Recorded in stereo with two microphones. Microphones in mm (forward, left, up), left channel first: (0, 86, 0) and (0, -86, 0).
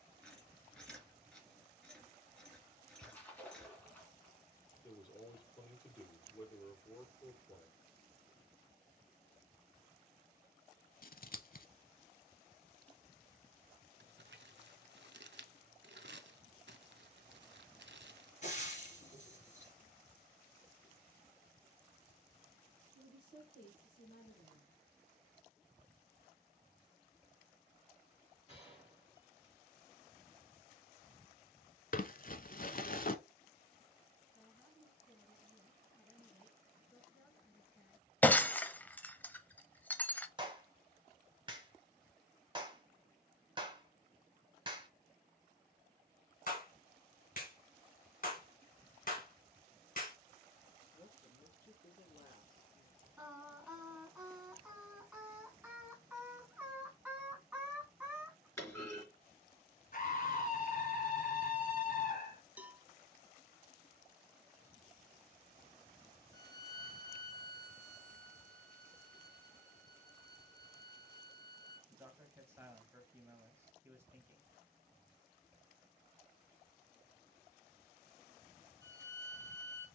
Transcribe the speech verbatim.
There was always plenty to do, whether of work or play. You will be so pleased to see my living room. What the mischief is at last? Ah, ah, ah, ah, ah, ah, ah, ah, ah, The doctor kept silent for a few moments. He was thinking.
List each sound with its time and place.
0.2 s a squeak: 5° left (ahead or behind), 1.8 m
3.0 s a splash: 10° left (ahead or behind), 2.0 m
4.8 s a man speaking: 25° left (ahead or behind), 3.5 m
11.0 s scissors: 55° left (ahead or behind), 0.6 m
14.0 s crumpling: 85° right, 0.6 m
18.4 s frying: 45° left (ahead or behind), 2.5 m
22.9 s a woman speaking: 55° left (ahead or behind), 2.5 m
28.5 s a gunshot: 35° left (ahead or behind), 3.5 m
31.9 s crumpling: 55° left (ahead or behind), 0.6 m
34.3 s a woman speaking: 10° left (ahead or behind), 3.5 m
38.2 s breaking glass: 10° left (ahead or behind), 0.6 m
40.4 s a clap: 25° right (ahead or behind), 1.2 m
46.5 s a clap: 50° left (ahead or behind), 2.5 m
50.9 s a woman speaking: 50° left (ahead or behind), 3.5 m
53.2 s singing: 5° right (ahead or behind), 2.5 m
58.6 s a clunk: 15° left (ahead or behind), 4 m
59.9 s a scream: 50° left (ahead or behind), 2 m
62.6 s a cowbell: 10° right (ahead or behind), 0.5 m
66.3 s a violin: 20° left (ahead or behind), 1.7 m
71.9 s a man speaking: 15° right (ahead or behind), 1.3 m
78.8 s a violin: 20° left (ahead or behind), 2 m